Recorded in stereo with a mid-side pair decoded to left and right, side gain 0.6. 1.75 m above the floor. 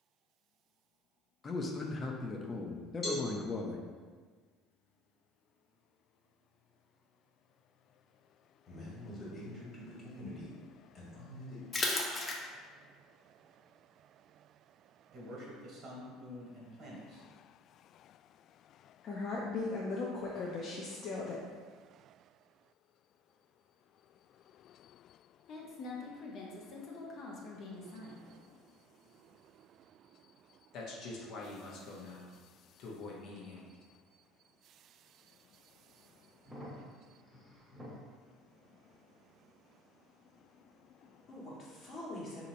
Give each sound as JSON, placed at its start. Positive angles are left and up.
{"t": 1.4, "sound": "a man speaking", "azimuth_deg": 30, "distance_m": 0.6}
{"t": 3.0, "sound": "a cowbell", "azimuth_deg": 30, "distance_m": 1.8}
{"t": 8.7, "sound": "a man speaking", "azimuth_deg": 35, "distance_m": 1.6}
{"t": 11.7, "sound": "a splash", "azimuth_deg": 25, "distance_m": 0.6}
{"t": 15.1, "sound": "a man speaking", "azimuth_deg": -55, "distance_m": 1.1}
{"t": 19.0, "sound": "a woman speaking", "azimuth_deg": 45, "distance_m": 0.5}
{"t": 25.5, "sound": "a woman speaking", "azimuth_deg": 55, "distance_m": 0.8}
{"t": 30.7, "sound": "a man speaking", "azimuth_deg": 60, "distance_m": 0.9}
{"t": 36.5, "sound": "a crack", "azimuth_deg": -15, "distance_m": 0.9}
{"t": 41.3, "sound": "a woman speaking", "azimuth_deg": 45, "distance_m": 1.4}